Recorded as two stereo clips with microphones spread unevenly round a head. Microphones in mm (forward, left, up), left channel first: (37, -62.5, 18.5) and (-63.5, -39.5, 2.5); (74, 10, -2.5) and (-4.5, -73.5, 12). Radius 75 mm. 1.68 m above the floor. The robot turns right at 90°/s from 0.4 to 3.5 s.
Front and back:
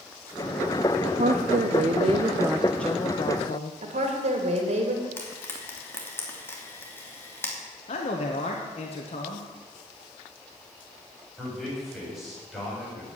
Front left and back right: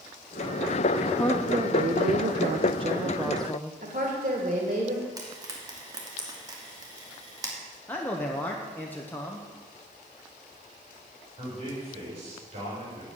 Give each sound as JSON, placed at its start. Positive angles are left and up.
{"t": 1.1, "sound": "a woman speaking", "azimuth_deg": 110, "distance_m": 0.8}
{"t": 3.8, "sound": "a woman speaking", "azimuth_deg": -175, "distance_m": 3.0}
{"t": 5.2, "sound": "frying", "azimuth_deg": -80, "distance_m": 3.0}
{"t": 7.9, "sound": "a man speaking", "azimuth_deg": -30, "distance_m": 1.3}
{"t": 11.4, "sound": "a man speaking", "azimuth_deg": -105, "distance_m": 7.5}